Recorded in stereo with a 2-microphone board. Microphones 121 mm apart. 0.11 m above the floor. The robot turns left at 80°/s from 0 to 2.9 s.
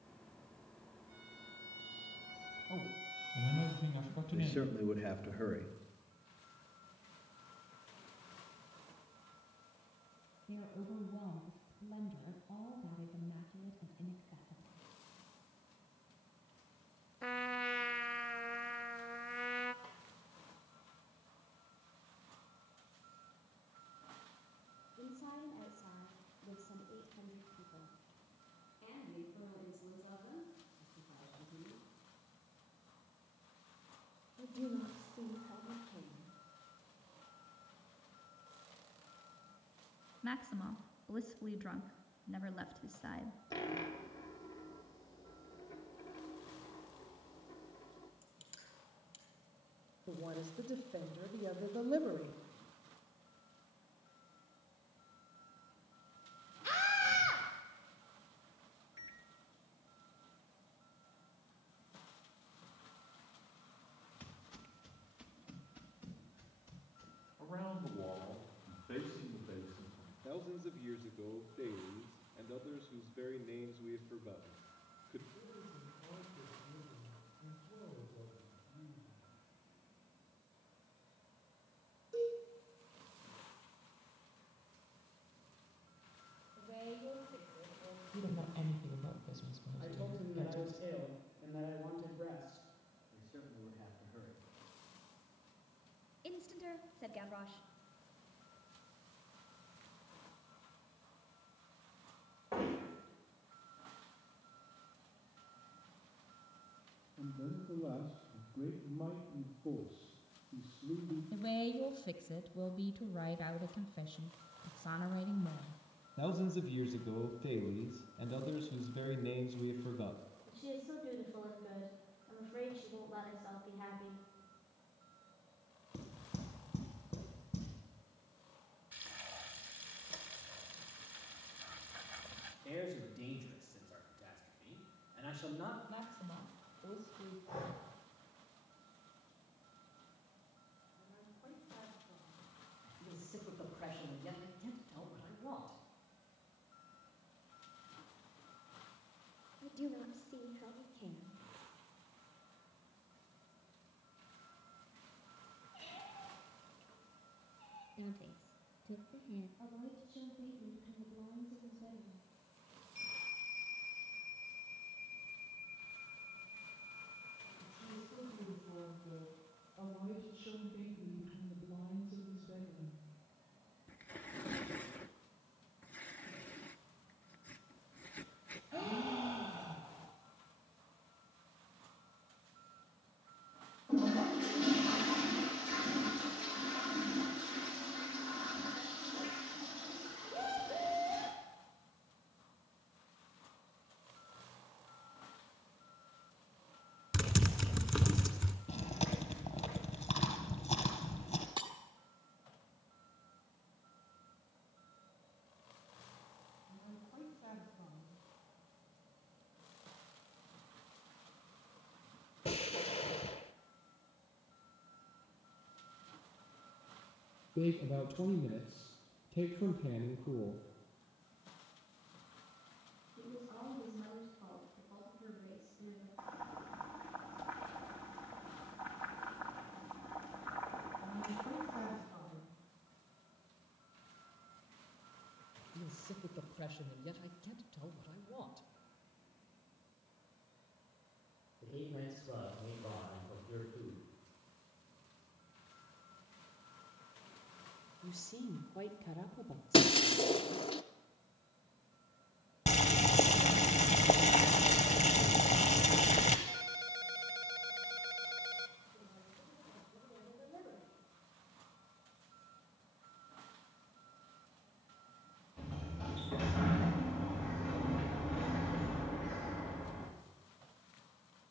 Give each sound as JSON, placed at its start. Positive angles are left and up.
{"t": 1.1, "sound": "a violin", "azimuth_deg": -155, "distance_m": 8.5}
{"t": 2.7, "sound": "a man speaking", "side_deg": 50, "distance_m": 3.0}
{"t": 4.3, "sound": "a man speaking", "side_deg": 5, "distance_m": 1.8}
{"t": 10.5, "sound": "a woman speaking", "side_deg": 40, "distance_m": 2.0}
{"t": 17.2, "sound": "a trumpet", "side_deg": 5, "distance_m": 0.6}
{"t": 19.8, "sound": "a snare drum", "side_deg": 0, "distance_m": 7.0}
{"t": 25.0, "sound": "a woman speaking", "side_deg": 60, "distance_m": 6.0}
{"t": 28.8, "sound": "a woman speaking", "side_deg": 55, "distance_m": 7.0}
{"t": 34.4, "sound": "a woman speaking", "side_deg": -20, "distance_m": 4.0}
{"t": 40.2, "sound": "a woman speaking", "side_deg": 5, "distance_m": 1.1}
{"t": 43.5, "sound": "a dropped coin", "side_deg": 30, "distance_m": 1.1}
{"t": 48.2, "sound": "crushing", "side_deg": 45, "distance_m": 3.0}
{"t": 50.1, "sound": "a woman speaking", "side_deg": -40, "distance_m": 1.5}
{"t": 56.6, "sound": "a scream", "side_deg": -20, "distance_m": 4.0}
{"t": 59.0, "sound": "a microwave", "side_deg": -30, "distance_m": 1.2}
{"t": 64.2, "sound": "footsteps", "side_deg": 15, "distance_m": 1.7}
{"t": 67.4, "sound": "a man speaking", "side_deg": 10, "distance_m": 6.5}
{"t": 70.2, "sound": "a man speaking", "side_deg": -15, "distance_m": 2.5}
{"t": 75.3, "sound": "a man speaking", "side_deg": 30, "distance_m": 6.0}
{"t": 82.1, "sound": "a cowbell", "side_deg": -30, "distance_m": 7.0}
{"t": 86.6, "sound": "a woman speaking", "side_deg": -20, "distance_m": 8.5}
{"t": 88.1, "sound": "a woman speaking", "side_deg": 40, "distance_m": 3.5}
{"t": 89.8, "sound": "a man speaking", "side_deg": -25, "distance_m": 4.0}
{"t": 93.1, "sound": "a man speaking", "side_deg": -10, "distance_m": 6.0}
{"t": 96.2, "sound": "a woman speaking", "side_deg": 0, "distance_m": 1.8}
{"t": 102.5, "sound": "hammering", "side_deg": -30, "distance_m": 3.5}
{"t": 107.2, "sound": "a man speaking", "side_deg": -10, "distance_m": 3.5}
{"t": 111.3, "sound": "a woman speaking", "side_deg": 40, "distance_m": 1.3}
{"t": 116.2, "sound": "a man speaking", "side_deg": 50, "distance_m": 2.0}
{"t": 120.5, "sound": "a woman speaking", "side_deg": -10, "distance_m": 10.0}
{"t": 125.9, "sound": "knocking", "side_deg": 55, "distance_m": 4.0}
{"t": 128.9, "sound": "frying", "side_deg": -15, "distance_m": 1.1}
{"t": 132.7, "sound": "a man speaking", "side_deg": -5, "distance_m": 7.0}
{"t": 135.9, "sound": "a woman speaking", "side_deg": 40, "distance_m": 3.0}
{"t": 137.5, "sound": "breathing", "side_deg": 30, "distance_m": 5.5}
{"t": 141.0, "sound": "a woman speaking", "side_deg": 30, "distance_m": 9.5}
{"t": 142.8, "sound": "a man speaking", "side_deg": 10, "distance_m": 7.5}
{"t": 149.6, "sound": "a woman speaking", "side_deg": 25, "distance_m": 2.5}
{"t": 155.7, "sound": "a squeak", "side_deg": 55, "distance_m": 2.5}
{"t": 158.0, "sound": "a woman speaking", "side_deg": 50, "distance_m": 2.5}
{"t": 159.6, "sound": "a woman speaking", "side_deg": 10, "distance_m": 6.5}
{"t": 162.9, "sound": "a bell", "side_deg": 55, "distance_m": 9.5}
{"t": 167.6, "sound": "a woman speaking", "side_deg": 50, "distance_m": 6.0}
{"t": 169.8, "sound": "a woman speaking", "side_deg": -15, "distance_m": 7.0}
{"t": 173.9, "sound": "tearing paper", "side_deg": 15, "distance_m": 0.7}
{"t": 178.7, "sound": "a gasp", "side_deg": -25, "distance_m": 2.0}
{"t": 183.9, "sound": "a toilet flushing", "side_deg": -10, "distance_m": 3.0}
{"t": 190.3, "sound": "a scream", "side_deg": -35, "distance_m": 5.5}
{"t": 197.1, "sound": "typing on a keyboard", "side_deg": 0, "distance_m": 1.5}
{"t": 198.7, "sound": "chewing", "side_deg": 55, "distance_m": 1.8}
{"t": 201.6, "sound": "breaking glass", "side_deg": -40, "distance_m": 1.1}
{"t": 206.7, "sound": "a woman speaking", "side_deg": 50, "distance_m": 6.0}
{"t": 212.4, "sound": "an explosion", "side_deg": 55, "distance_m": 0.6}
{"t": 217.6, "sound": "a man speaking", "side_deg": 50, "distance_m": 2.5}
{"t": 223.2, "sound": "a woman speaking", "side_deg": -30, "distance_m": 8.5}
{"t": 226.2, "sound": "boiling", "side_deg": -15, "distance_m": 3.0}
{"t": 231.0, "sound": "a woman speaking", "side_deg": -30, "distance_m": 7.0}
{"t": 235.6, "sound": "a man speaking", "side_deg": 35, "distance_m": 1.7}
{"t": 241.6, "sound": "a man speaking", "side_deg": 35, "distance_m": 5.5}
{"t": 248.0, "sound": "a woman speaking", "side_deg": 25, "distance_m": 1.7}
{"t": 249.7, "sound": "breaking glass", "side_deg": 50, "distance_m": 0.5}
{"t": 252.7, "sound": "boiling", "side_deg": 70, "distance_m": 1.3}
{"t": 256.5, "sound": "a ringtone", "side_deg": -35, "distance_m": 0.7}
{"t": 258.9, "sound": "a woman speaking", "side_deg": -15, "distance_m": 9.5}
{"t": 265.6, "sound": "a sliding door", "side_deg": 5, "distance_m": 4.5}